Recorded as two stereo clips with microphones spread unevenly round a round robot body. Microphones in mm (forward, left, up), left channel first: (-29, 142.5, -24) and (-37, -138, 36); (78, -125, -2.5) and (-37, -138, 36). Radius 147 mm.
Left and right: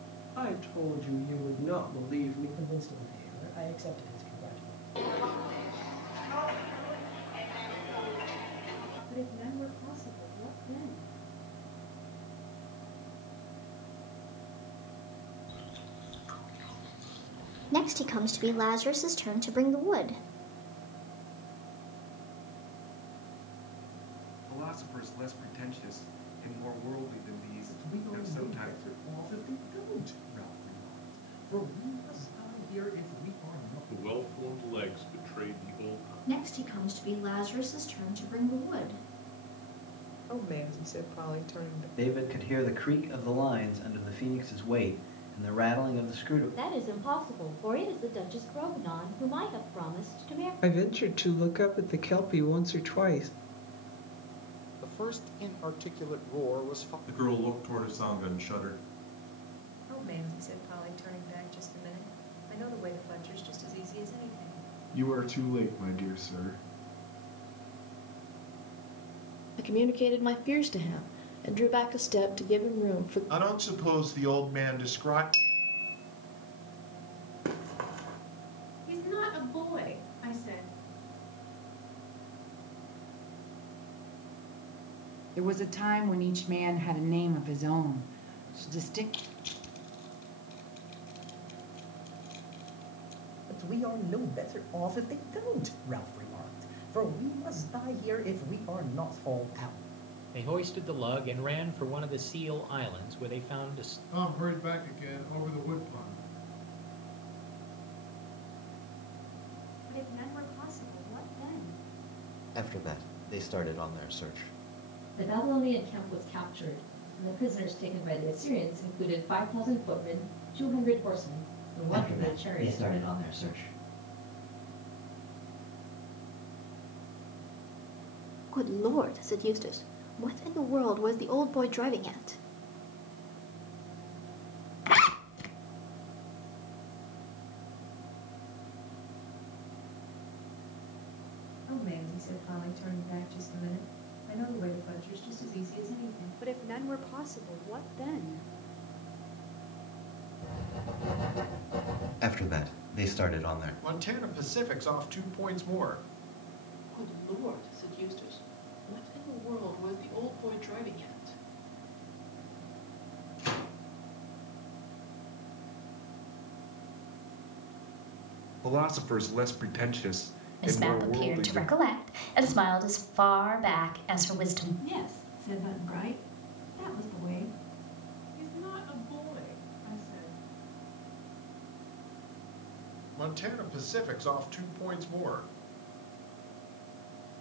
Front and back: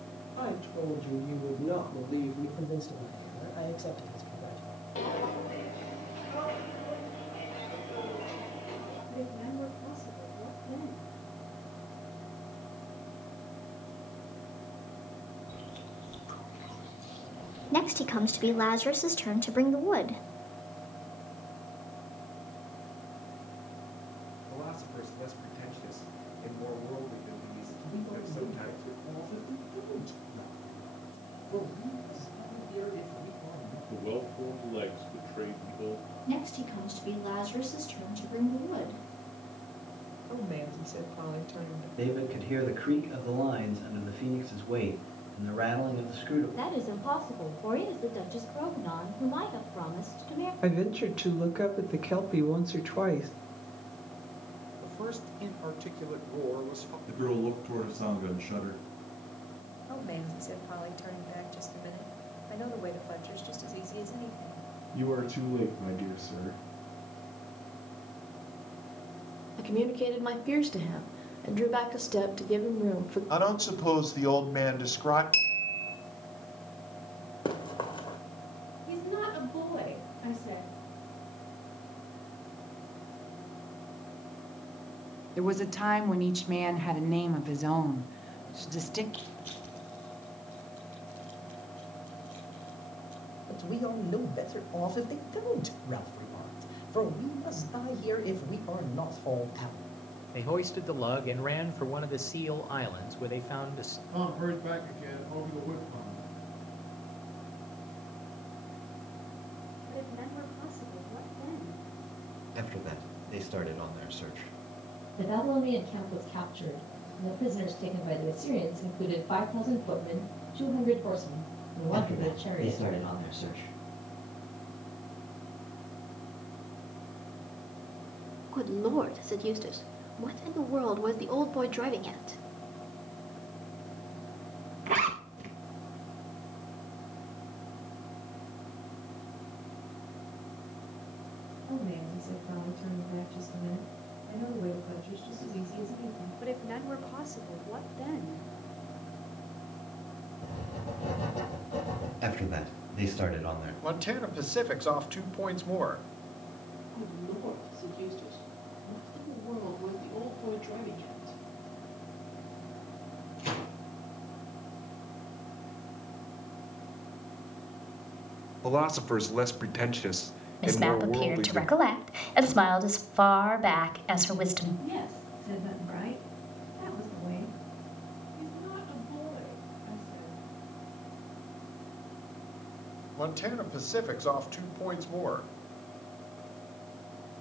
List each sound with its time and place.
0.3 s a woman speaking: 50° left, 7 m
2.6 s a man speaking: 20° right, 2.5 m
5.0 s footsteps: 15° left, 0.6 m; by 9.0 s 80° left, 3 m
9.1 s a woman speaking: 25° left, 6 m
15.5 s chewing: 40° left, 2 m
17.7 s a woman speaking: 5° right, 1.0 m
24.5 s a man speaking: 65° left, 2.5 m
27.7 s a man speaking: 40° left, 4.5 m
33.9 s a man speaking: 70° left, 4 m
36.3 s a woman speaking: 40° left, 4.5 m
40.3 s a woman speaking: 150° left, 1.9 m
42.0 s a man speaking: 135° left, 1.8 m
46.6 s a woman speaking: 20° left, 1.4 m
50.6 s a woman speaking: 85° left, 1.1 m
54.8 s a man speaking: 135° left, 1.0 m
57.1 s a man speaking: 125° left, 3 m
59.9 s a woman speaking: 35° right, 2 m
64.9 s a man speaking: 70° left, 3.5 m
69.6 s a woman speaking: 65° left, 0.9 m
73.3 s a man speaking: 40° right, 1.8 m
75.3 s a clink: 10° right, 0.9 m
77.5 s running footsteps: 45° right, 1.9 m
78.9 s a woman speaking: 60° left, 6 m
85.4 s a woman speaking: 40° right, 1.2 m
89.1 s crushing: 115° left, 3.5 m
93.5 s a man speaking: 5° right, 1.6 m
100.3 s a man speaking: 15° right, 1.0 m
104.1 s a man speaking: 130° left, 3 m
109.9 s a woman speaking: 100° left, 3 m
112.5 s a man speaking: 145° left, 1.2 m
115.2 s a woman speaking: 40° left, 3.5 m
121.9 s a man speaking: 25° left, 3.5 m
128.5 s a woman speaking: 75° left, 0.8 m
134.9 s a zipper: 140° left, 0.8 m
141.7 s a woman speaking: 130° left, 2 m
146.4 s a woman speaking: 30° left, 1.1 m
150.4 s writing: 25° left, 5 m
152.2 s a man speaking: 135° left, 1.8 m
153.8 s a man speaking: 80° right, 1.8 m
156.9 s a woman speaking: 70° left, 4.5 m
163.4 s a gunshot: 45° left, 5.5 m
168.6 s a man speaking: 55° right, 1.5 m
170.6 s a woman speaking: 80° right, 2 m
174.8 s a woman speaking: 100° left, 4 m
178.4 s a woman speaking: 50° left, 4 m
183.2 s a man speaking: 40° right, 1.8 m